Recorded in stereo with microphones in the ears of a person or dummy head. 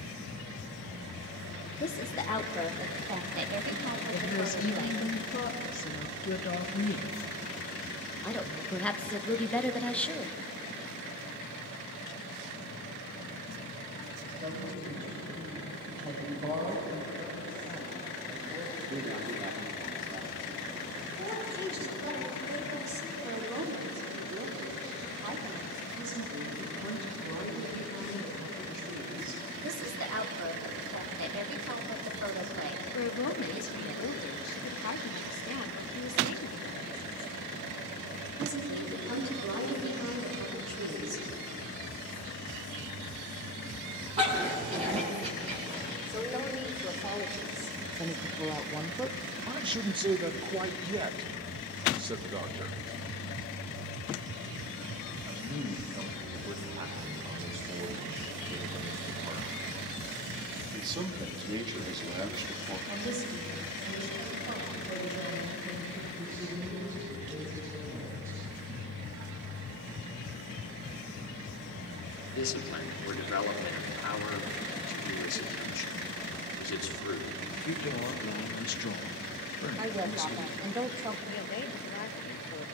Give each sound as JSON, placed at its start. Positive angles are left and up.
{"t": 1.8, "sound": "a woman speaking", "side_deg": 35, "distance_m": 2.0}
{"t": 4.1, "sound": "a woman speaking", "side_deg": 40, "distance_m": 1.3}
{"t": 8.2, "sound": "a woman speaking", "side_deg": 5, "distance_m": 1.2}
{"t": 14.2, "sound": "a woman speaking", "side_deg": -45, "distance_m": 5.5}
{"t": 18.8, "sound": "a man speaking", "side_deg": -30, "distance_m": 1.8}
{"t": 21.2, "sound": "a woman speaking", "side_deg": -60, "distance_m": 7.0}
{"t": 23.2, "sound": "a woman speaking", "side_deg": -50, "distance_m": 3.5}
{"t": 25.9, "sound": "a woman speaking", "side_deg": -80, "distance_m": 7.0}
{"t": 29.6, "sound": "a woman speaking", "side_deg": -85, "distance_m": 3.5}
{"t": 32.9, "sound": "a woman speaking", "side_deg": 80, "distance_m": 1.5}
{"t": 38.4, "sound": "a woman speaking", "side_deg": -75, "distance_m": 8.5}
{"t": 44.2, "sound": "a dog barking", "side_deg": -40, "distance_m": 6.0}
{"t": 46.1, "sound": "a woman speaking", "side_deg": -5, "distance_m": 3.5}
{"t": 48.0, "sound": "a woman speaking", "side_deg": 5, "distance_m": 0.6}
{"t": 49.5, "sound": "a man speaking", "side_deg": -20, "distance_m": 0.9}
{"t": 55.2, "sound": "a man speaking", "side_deg": -35, "distance_m": 2.5}
{"t": 60.7, "sound": "a man speaking", "side_deg": -30, "distance_m": 2.0}
{"t": 62.9, "sound": "a woman speaking", "side_deg": -45, "distance_m": 4.5}
{"t": 66.2, "sound": "a man speaking", "side_deg": -25, "distance_m": 10.0}
{"t": 72.3, "sound": "a man speaking", "side_deg": 70, "distance_m": 2.0}
{"t": 77.5, "sound": "a man speaking", "side_deg": 50, "distance_m": 1.4}
{"t": 79.8, "sound": "a woman speaking", "side_deg": -20, "distance_m": 1.4}
{"t": 81.3, "sound": "a woman speaking", "side_deg": 50, "distance_m": 1.0}